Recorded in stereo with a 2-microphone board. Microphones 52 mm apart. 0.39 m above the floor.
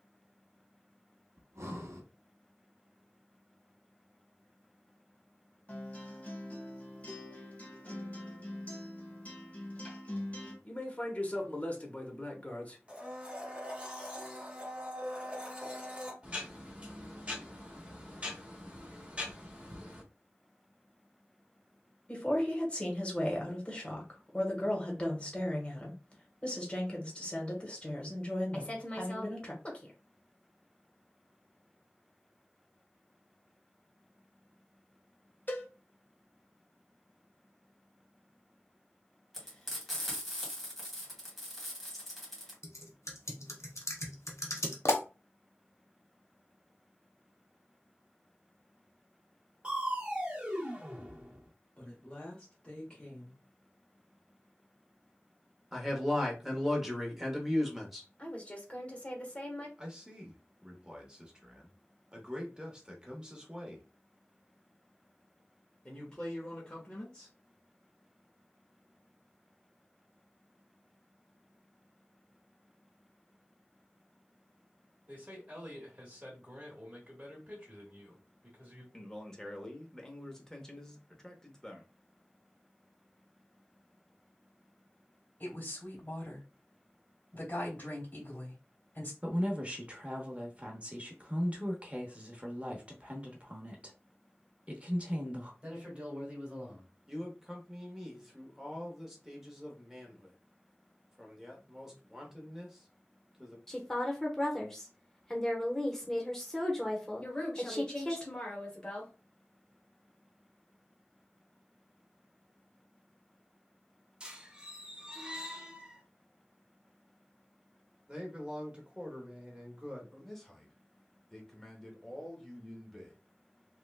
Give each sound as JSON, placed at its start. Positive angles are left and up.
{"t": 1.4, "sound": "breathing", "side_deg": -70, "distance_m": 0.7}
{"t": 5.7, "sound": "a guitar", "side_deg": 25, "distance_m": 0.9}
{"t": 10.7, "sound": "a man speaking", "side_deg": 25, "distance_m": 0.8}
{"t": 12.9, "sound": "a blender", "side_deg": -25, "distance_m": 1.7}
{"t": 16.2, "sound": "ticking", "side_deg": -25, "distance_m": 1.3}
{"t": 22.1, "sound": "a woman speaking", "side_deg": 20, "distance_m": 1.0}
{"t": 28.5, "sound": "a woman speaking", "side_deg": 25, "distance_m": 1.0}
{"t": 35.5, "sound": "a cowbell", "side_deg": 40, "distance_m": 0.9}
{"t": 39.3, "sound": "frying", "side_deg": 5, "distance_m": 1.7}
{"t": 42.6, "sound": "typing on a keyboard", "side_deg": 80, "distance_m": 1.0}
{"t": 44.9, "sound": "a pop", "side_deg": 75, "distance_m": 0.7}
{"t": 49.6, "sound": "crushing", "side_deg": -20, "distance_m": 0.8}
{"t": 51.8, "sound": "a woman speaking", "side_deg": 25, "distance_m": 1.5}
{"t": 55.7, "sound": "a man speaking", "side_deg": -5, "distance_m": 0.9}
{"t": 58.2, "sound": "a woman speaking", "side_deg": 25, "distance_m": 1.2}
{"t": 59.8, "sound": "a man speaking", "side_deg": -20, "distance_m": 0.8}
{"t": 65.8, "sound": "a man speaking", "side_deg": 20, "distance_m": 1.0}
{"t": 75.1, "sound": "a man speaking", "side_deg": -30, "distance_m": 1.2}
{"t": 78.9, "sound": "a man speaking", "side_deg": 10, "distance_m": 0.8}
{"t": 85.4, "sound": "a woman speaking", "side_deg": 35, "distance_m": 2.0}
{"t": 89.2, "sound": "a woman speaking", "side_deg": -25, "distance_m": 0.8}
{"t": 95.6, "sound": "a man speaking", "side_deg": -25, "distance_m": 1.6}
{"t": 97.1, "sound": "a man speaking", "side_deg": -10, "distance_m": 1.0}
{"t": 103.7, "sound": "a woman speaking", "side_deg": 10, "distance_m": 0.9}
{"t": 107.2, "sound": "a woman speaking", "side_deg": 15, "distance_m": 1.4}
{"t": 114.2, "sound": "a squeak", "side_deg": -15, "distance_m": 0.7}
{"t": 118.1, "sound": "a man speaking", "side_deg": -20, "distance_m": 1.0}
{"t": 120.1, "sound": "a man speaking", "side_deg": 5, "distance_m": 1.1}